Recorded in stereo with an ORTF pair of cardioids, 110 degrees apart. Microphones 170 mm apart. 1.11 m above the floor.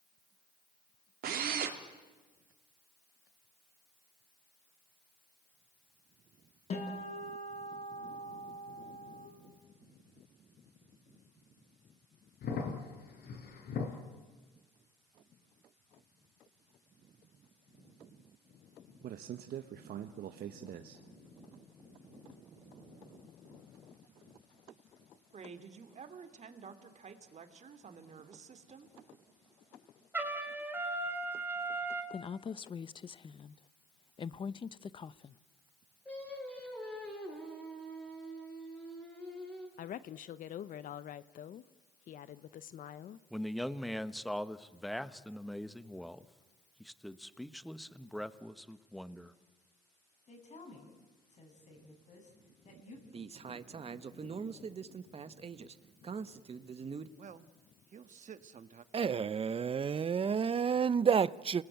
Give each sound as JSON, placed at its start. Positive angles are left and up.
{"t": 1.2, "sound": "a drill", "azimuth_deg": -60, "distance_m": 3.0}
{"t": 6.7, "sound": "a guitar", "azimuth_deg": 40, "distance_m": 9.0}
{"t": 12.4, "sound": "a crack", "azimuth_deg": 60, "distance_m": 5.0}
{"t": 19.0, "sound": "a man speaking", "azimuth_deg": -60, "distance_m": 1.3}
{"t": 25.3, "sound": "a woman speaking", "azimuth_deg": -40, "distance_m": 3.0}
{"t": 30.1, "sound": "a trumpet", "azimuth_deg": -10, "distance_m": 3.5}
{"t": 32.1, "sound": "a woman speaking", "azimuth_deg": 30, "distance_m": 0.8}
{"t": 36.0, "sound": "singing", "azimuth_deg": 5, "distance_m": 6.5}
{"t": 39.8, "sound": "a woman speaking", "azimuth_deg": 50, "distance_m": 0.8}
{"t": 43.3, "sound": "a man speaking", "azimuth_deg": 0, "distance_m": 1.3}
{"t": 50.3, "sound": "a woman speaking", "azimuth_deg": 40, "distance_m": 8.0}
{"t": 53.1, "sound": "a man speaking", "azimuth_deg": -35, "distance_m": 1.2}
{"t": 57.2, "sound": "a man speaking", "azimuth_deg": -45, "distance_m": 1.6}
{"t": 58.9, "sound": "a man speaking", "azimuth_deg": -35, "distance_m": 0.7}